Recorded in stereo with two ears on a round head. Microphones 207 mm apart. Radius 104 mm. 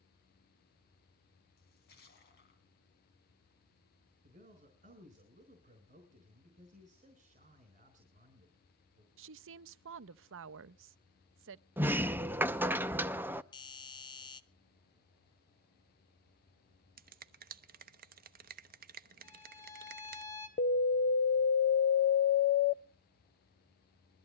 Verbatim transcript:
The girls are always a little provoked at him because he is so shy and absent-minded. She seems fond of flowers, said.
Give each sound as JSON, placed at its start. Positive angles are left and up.
{"t": 1.6, "sound": "a splash", "side_deg": 45, "distance_m": 3.5}
{"t": 4.2, "sound": "a man speaking", "side_deg": -35, "distance_m": 4.0}
{"t": 9.2, "sound": "a woman speaking", "side_deg": -55, "distance_m": 0.5}
{"t": 11.8, "sound": "a sliding door", "side_deg": -10, "distance_m": 0.6}
{"t": 13.5, "sound": "a doorbell", "side_deg": 20, "distance_m": 0.8}
{"t": 17.0, "sound": "a finger snap", "side_deg": -40, "distance_m": 0.8}
{"t": 19.2, "sound": "a violin", "side_deg": 15, "distance_m": 2.5}
{"t": 20.6, "sound": "an alarm", "side_deg": 35, "distance_m": 0.5}